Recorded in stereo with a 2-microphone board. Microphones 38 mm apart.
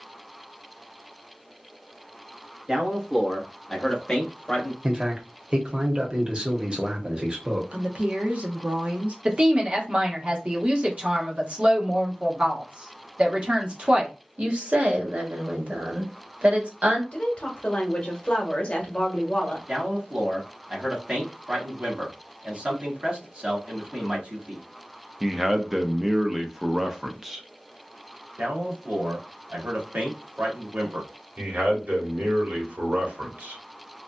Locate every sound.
2.7 s a man speaking: 20° right (ahead or behind), 1.1 m; by 4.7 s 35° left (ahead or behind), 1.3 m
4.8 s a man speaking: 30° right (ahead or behind), 0.9 m
7.7 s a woman speaking: 40° right (ahead or behind), 0.8 m
9.2 s a woman speaking: 35° right (ahead or behind), 1.0 m
14.4 s a woman speaking: 40° right (ahead or behind), 1.3 m
17.1 s a woman speaking: 35° left (ahead or behind), 1.1 m
19.7 s a man speaking: 35° right (ahead or behind), 1.5 m
25.2 s a man speaking: 10° right (ahead or behind), 0.5 m
28.4 s a man speaking: 60° right (ahead or behind), 1.5 m
31.4 s a man speaking: 55° right (ahead or behind), 1.5 m